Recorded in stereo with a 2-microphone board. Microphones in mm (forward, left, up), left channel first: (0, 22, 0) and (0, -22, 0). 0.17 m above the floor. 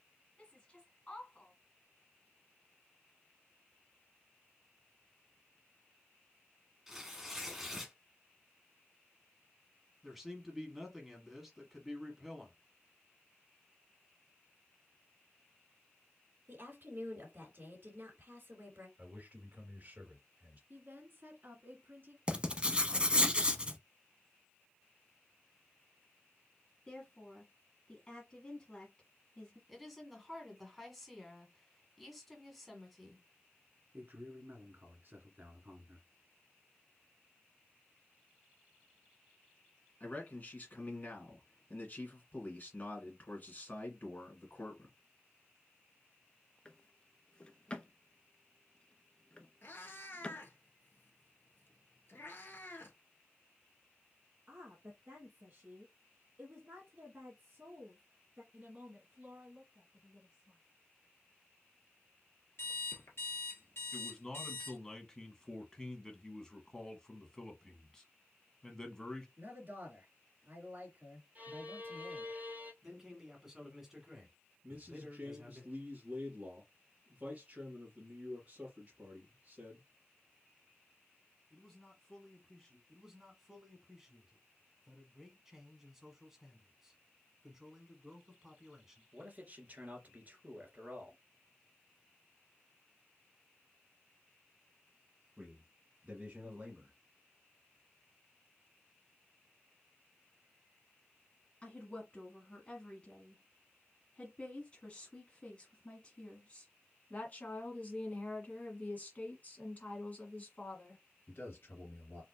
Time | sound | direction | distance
0.4 | a woman speaking | 25° left (ahead or behind) | 1.6 m
6.9 | tearing paper | 5° right (ahead or behind) | 1.4 m
10.0 | a man speaking | 5° right (ahead or behind) | 1.3 m
16.5 | a woman speaking | 50° right (ahead or behind) | 2.5 m
19.0 | a man speaking | 40° right (ahead or behind) | 2.5 m
20.7 | a woman speaking | 50° right (ahead or behind) | 1.6 m
22.3 | writing | 25° right (ahead or behind) | 0.7 m
26.9 | a woman speaking | 20° left (ahead or behind) | 1.4 m
29.7 | a woman speaking | centre (ahead or behind) | 1.7 m
33.9 | a man speaking | 50° right (ahead or behind) | 1.4 m
40.0 | a man speaking | 40° left (ahead or behind) | 1.9 m
46.6 | a drawer | 25° left (ahead or behind) | 0.6 m
49.6 | a cat meowing | 50° left (ahead or behind) | 1.0 m
54.5 | a woman speaking | 40° right (ahead or behind) | 1.5 m
58.5 | a woman speaking | 25° right (ahead or behind) | 1.2 m
62.6 | an alarm clock | 70° left (ahead or behind) | 1.6 m
63.9 | a man speaking | 15° left (ahead or behind) | 1.0 m
69.4 | a man speaking | 45° right (ahead or behind) | 2.5 m
71.3 | a violin | 40° right (ahead or behind) | 0.9 m
72.8 | a man speaking | 5° right (ahead or behind) | 1.9 m
74.6 | a man speaking | 30° right (ahead or behind) | 2 m
81.5 | a man speaking | 10° left (ahead or behind) | 1.5 m
82.9 | a man speaking | 10° right (ahead or behind) | 1.4 m
89.1 | a man speaking | 35° right (ahead or behind) | 2 m
95.4 | a man speaking | 35° right (ahead or behind) | 1.2 m
101.6 | a woman speaking | 25° left (ahead or behind) | 1.2 m
107.1 | a woman speaking | 40° left (ahead or behind) | 1.7 m
111.3 | a man speaking | 50° left (ahead or behind) | 2.5 m